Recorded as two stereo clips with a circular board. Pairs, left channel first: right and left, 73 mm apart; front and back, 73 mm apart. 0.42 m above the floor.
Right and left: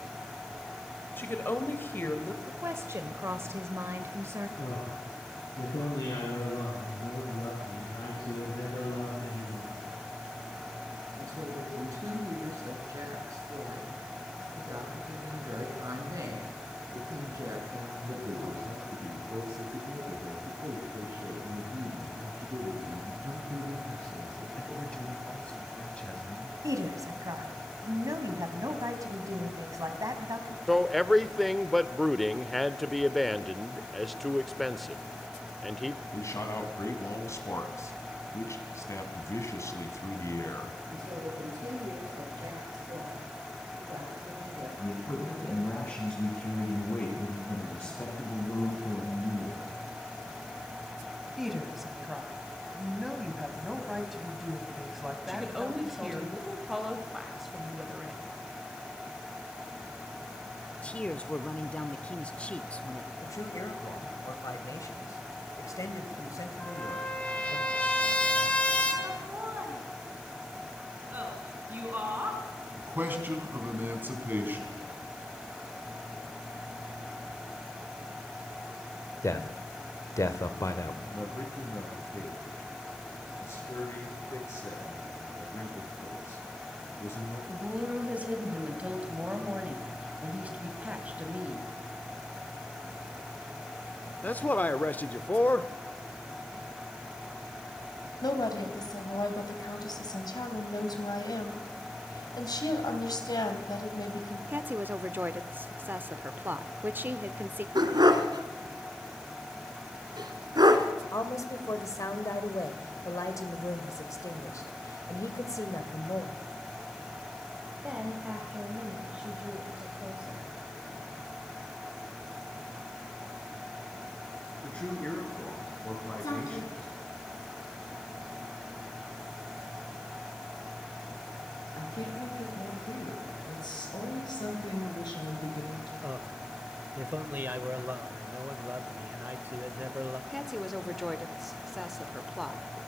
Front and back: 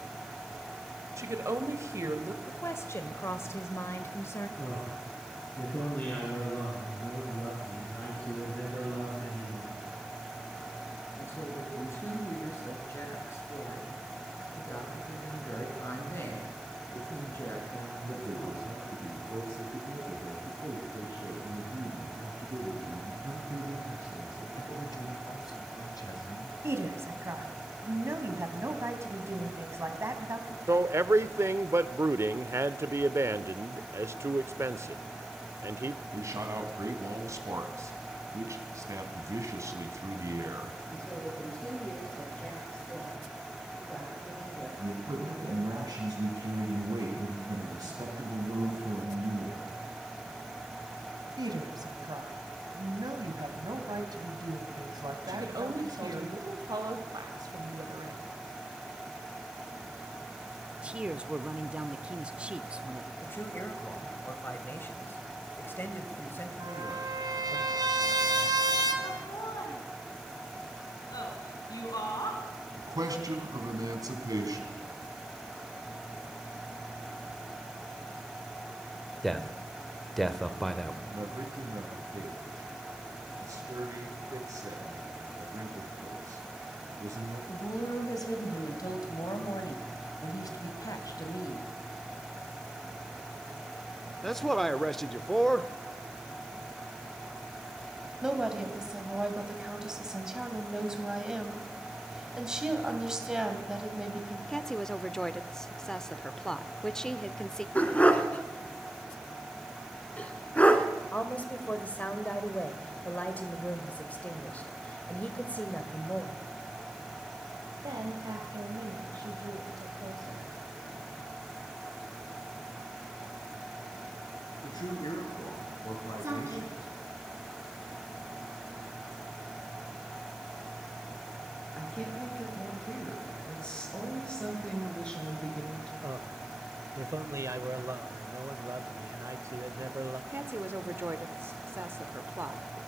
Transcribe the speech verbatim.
She could only hear the... The question crossed his mind uncertainly. Well, if only I were alone, I would have loved you, and I could have never loved anyone. And so within two years of Jack's story, the doctor became a very fine man. Between Jack and the baby, the voice of the baby, the face they showed in the dream, the baby, and feeling herself, the original also from Jack. Peters, I cried. You know you have no right to be doing things like that without... So everything but brooding had to be abandoned as too expensive. And he... We shot out great long sparks, which snapped viciously through the air. And so within two years of Jack's story, the equipment and rations we carried in weight would have been a respectable load for a meal. Peters, I cried. You know you have no right to be doing things like that. You only hear little hollow cracks from the other end. Tears were running down the king's cheeks when it... The two Iroquois, or Five Nations, extended through Central Europe. Oh, you are? Question of emancipation. Death. Death up by that one. My breaking of the faith, a sturdy, thick-set, a wrinkled face, was enough. The balloon is hidden until tomorrow morning, when he's to be patched to leave. That's what I arrested you for. Nobody at the Savoy but the Countess de Santiago knows who I am. And she'll understand that it may be... Patsy was overjoyed at the success of her plot, which she had conceived. Almost before the sound died away, the light in the room was extinguished, and he could see nothing more. Then, after a minute, she drew a little closer. The true Iroquois, or Five Nations. I can't make it more clear. It's only something which I'm beginning. Oh, if only I were alone, and no one loved me, and I too had never loved. Patsy was overjoyed at the success of her plot,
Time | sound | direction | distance
1.2 | a woman speaking | 145° right | 2 m
2.5 | a woman speaking | 45° left | 1.3 m
4.6 | a man speaking | 65° right | 5.5 m
11.2 | a woman speaking | 55° left | 6 m
18.0 | a man speaking | 125° left | 5 m
24.6 | a man speaking | 15° right | 3 m
26.6 | a woman speaking | 130° left | 3 m
30.7 | a man speaking | 175° right | 0.9 m
36.1 | a man speaking | 135° right | 2.5 m
40.9 | a woman speaking | 75° left | 9.5 m
44.8 | a man speaking | 145° right | 4.5 m
51.4 | a woman speaking | straight behind | 3 m
55.3 | a woman speaking | straight behind | 1.8 m
60.8 | a man speaking | 130° right | 1.0 m
63.2 | a man speaking | 55° right | 2.5 m
66.6 | a trumpet | 160° right | 3 m
69.0 | laughter | 30° left | 3.5 m
72.8 | a man speaking | 155° left | 4 m
79.2 | a man speaking | 85° right | 1.5 m
81.1 | a man speaking | 140° right | 6 m
87.5 | a woman speaking | 20° left | 3 m
94.2 | a man speaking | 80° right | 0.8 m
98.2 | a woman speaking | 100° right | 3 m
104.5 | a woman speaking | 75° left | 0.8 m
107.8 | a dog barking | 70° left | 1.8 m
111.1 | a woman speaking | 65° right | 2 m
117.8 | a woman speaking | 160° left | 2.5 m
124.6 | a man speaking | 15° right | 5.5 m
126.2 | a woman speaking | 130° right | 6.5 m
131.8 | a woman speaking | 75° right | 6 m
136.0 | a man speaking | 150° left | 1.3 m
140.3 | a woman speaking | straight behind | 1.5 m